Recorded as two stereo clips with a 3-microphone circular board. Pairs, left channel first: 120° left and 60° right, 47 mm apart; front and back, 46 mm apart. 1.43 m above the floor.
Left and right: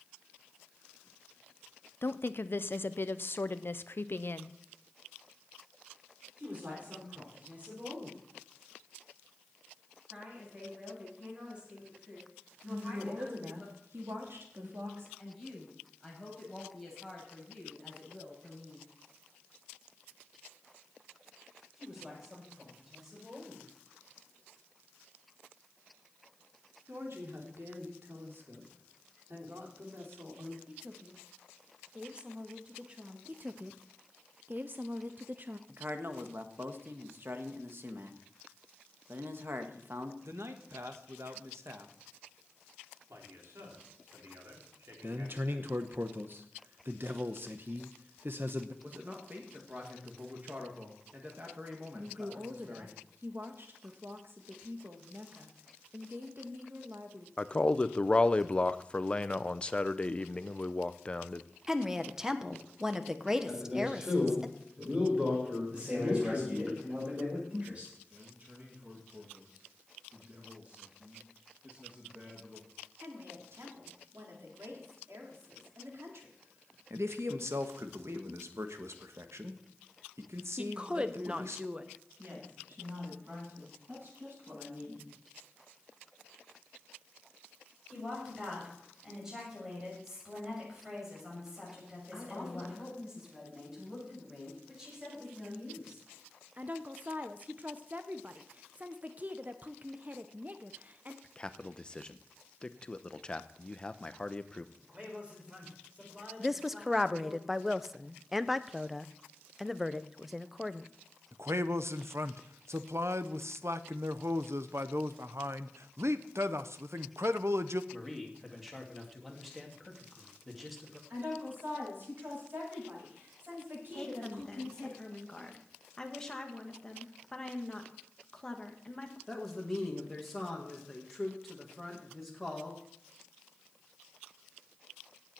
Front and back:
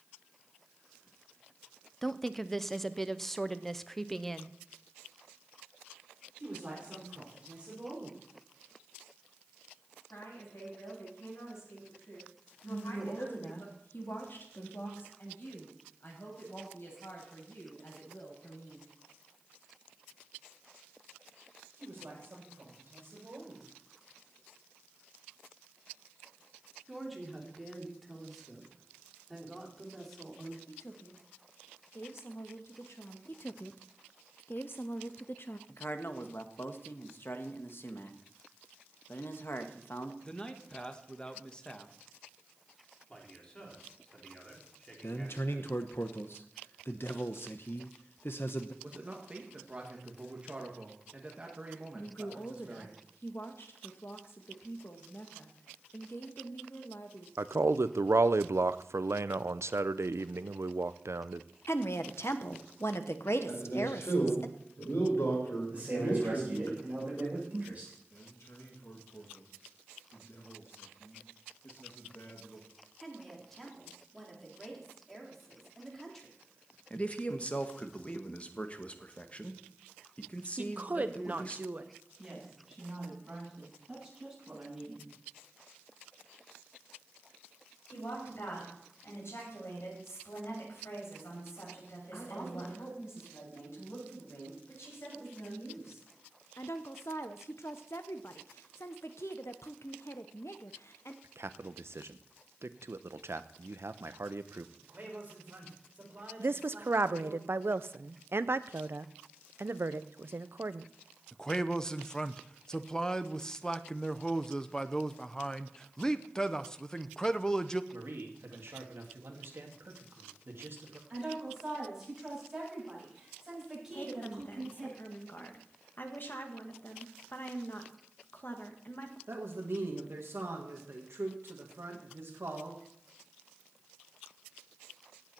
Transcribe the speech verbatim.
Don't think of this as a bit of sordidness creeping in. It was like some prophetess of old. Crying as they will, they cannot escape the truth. No, I'm old enough. He watched the flocks. And you, I hope it won't be as hard for you as it will for me. It was like some prophetess of old. Georgie had a Gale telescope and got the vessel on. He took it. Gave some of it to the trunk. He took it. Gave some of it to the trunk. The cardinal was left boasting and strutting in the sumac. But in his heart he found... The night passed without mishap. My dear sir, said the other, shaking Then, turning toward Porthos, the devil, said he, this has a... Was it not fate that brought him to Bogucharovo? And at that very moment... He grew old enough. He watched the flocks of the people of Mecca and gave them meager libraries. I called at the Raleigh block for Lena on Saturday evening, and we walked down to... Henrietta Temple, one of the greatest heiresses. The little doctor... The sailors rescued it and opened it with interest. And if he himself could believe in this virtuous perfection, he conceived... He could not be... do it. Yes, she nodded frankly. That's just what I mean. He walked about and ejaculated splenetic phrases on the subject of this envelope. I told Missus Redmayne to look for the ring, but she said it was no use. And Uncle Silas, he trusts everybody, sends the key to that pumpkin-headed nigger, and... Capital decision. Stick to it, little chap. You have my hearty approval. This was corroborated by Wilson and by Clodagh, and the verdict was in accordance. The Quabos in front, supplied with slack in their hoses by those behind, leaped at us with incredible agility. Marie had been sharp enough to understand perfectly the gist of the... And Uncle Silas, who trusts everybody, sends the key to the pumpkin, said Ermengarde. I wish I were one of them, but I am not clever, and my... That was the meaning of their song as they trooped to the front of his call.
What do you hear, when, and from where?
2.0 s a woman speaking: 85° left, 0.6 m
6.4 s a woman speaking: 115° right, 4.5 m
10.1 s a woman speaking: 10° left, 8 m
12.7 s a woman speaking: 35° right, 3.5 m
15.2 s a woman speaking: 35° left, 7 m
21.8 s a woman speaking: 140° right, 8 m
26.9 s a woman speaking: 85° right, 3 m
30.7 s a woman speaking: 5° left, 1.8 m
33.3 s a woman speaking: 25° right, 0.6 m
35.7 s a man speaking: 30° right, 1.3 m
40.2 s a man speaking: 70° right, 1.3 m
43.1 s a man speaking: 70° right, 3.5 m
45.0 s a man speaking: 25° right, 0.8 m
48.8 s a man speaking: 115° right, 1.7 m
51.9 s a woman speaking: 25° right, 1.6 m
57.4 s a man speaking: 175° right, 0.5 m
61.7 s a woman speaking: 15° left, 1.0 m
63.5 s a man speaking: 10° left, 6 m
65.7 s a man speaking: 125° right, 7 m
68.1 s a man speaking: 5° right, 2.5 m
73.0 s a woman speaking: 85° right, 3.5 m
76.9 s a man speaking: 60° right, 1.2 m
80.6 s a woman speaking: 125° right, 0.9 m
82.2 s a woman speaking: 105° right, 9.5 m
87.9 s a woman speaking: 20° left, 6.5 m
92.1 s a woman speaking: 15° left, 8 m
96.6 s a woman speaking: 10° right, 0.6 m
101.2 s a man speaking: 175° right, 0.7 m
104.8 s a man speaking: 125° right, 4.5 m
106.4 s a woman speaking: 145° right, 0.6 m
111.3 s a man speaking: 75° right, 0.7 m
117.9 s a man speaking: 150° right, 2.5 m
121.1 s a woman speaking: 100° right, 9.5 m
123.9 s a woman speaking: 40° left, 1.7 m
129.3 s a man speaking: 155° right, 1.8 m